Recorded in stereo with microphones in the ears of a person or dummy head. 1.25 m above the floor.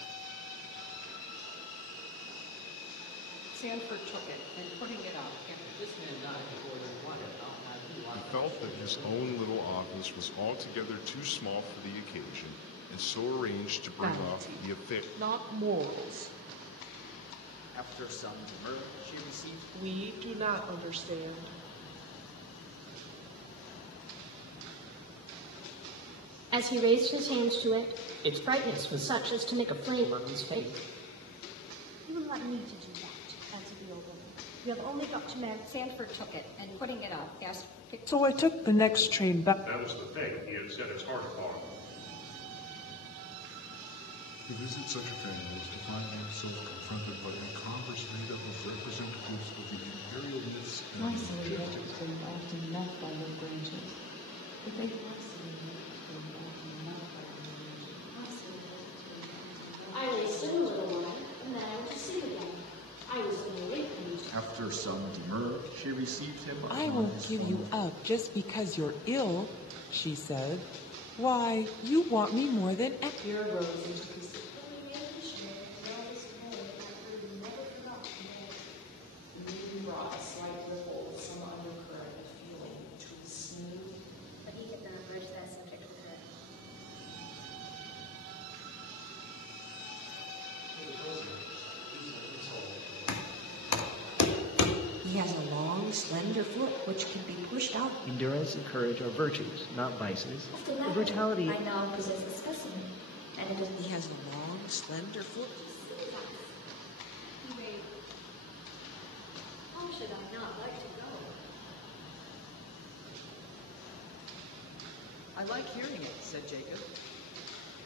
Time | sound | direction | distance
3.5 | a woman speaking | 45° left (ahead or behind) | 1.5 m
5.7 | a man speaking | 25° left (ahead or behind) | 3 m
8.1 | a man speaking | 80° left | 0.8 m
14.0 | a woman speaking | 45° right (ahead or behind) | 0.8 m
17.7 | a man speaking | 75° left (ahead or behind) | 1.6 m
19.7 | a woman speaking | 40° right (ahead or behind) | 1.2 m
26.5 | a woman speaking | 25° right (ahead or behind) | 1.2 m
32.1 | a woman speaking | 30° right (ahead or behind) | 1.2 m
35.7 | a woman speaking | 20° left (ahead or behind) | 1.5 m
38.1 | a woman speaking | 15° left (ahead or behind) | 0.7 m
39.6 | a man speaking | 65° left (ahead or behind) | 3.5 m
44.5 | a man speaking | 75° left (ahead or behind) | 1.9 m
51.0 | a woman speaking | 15° left (ahead or behind) | 1.9 m
55.0 | a woman speaking | 55° left (ahead or behind) | 7 m
58.1 | a woman speaking | 80° left | 4 m
59.9 | a woman speaking | 35° left (ahead or behind) | 4 m
64.3 | a man speaking | 75° right (ahead or behind) | 1.6 m
66.7 | a woman speaking | 15° left (ahead or behind) | 0.6 m
73.2 | a woman speaking | 15° left (ahead or behind) | 2 m
74.5 | a woman speaking | 50° left (ahead or behind) | 7 m
79.3 | a woman speaking | 75° left (ahead or behind) | 2.5 m
84.5 | a woman speaking | 65° left (ahead or behind) | 3 m
90.8 | a man speaking | 65° left (ahead or behind) | 6 m
93.1 | knocking | 80° left | 1.6 m
95.0 | a woman speaking | 50° right (ahead or behind) | 1.4 m
98.0 | a man speaking | 5° left (ahead or behind) | 1.0 m
100.5 | a woman speaking | 65° left (ahead or behind) | 4 m
103.8 | a woman speaking | 60° left (ahead or behind) | 0.9 m
105.6 | a woman speaking | 15° left (ahead or behind) | 3 m
109.7 | a woman speaking | 50° left (ahead or behind) | 3 m
115.4 | a woman speaking | 80° left | 0.8 m